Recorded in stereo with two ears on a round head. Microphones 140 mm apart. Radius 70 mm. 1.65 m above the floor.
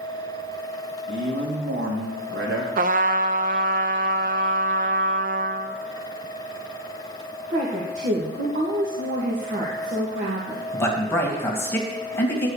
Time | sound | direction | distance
1.1 | a man speaking | 80° right | 2.5 m
2.8 | a trumpet | 55° right (ahead or behind) | 0.5 m
7.5 | a woman speaking | 50° right (ahead or behind) | 1.6 m
10.7 | a man speaking | 15° left (ahead or behind) | 2.5 m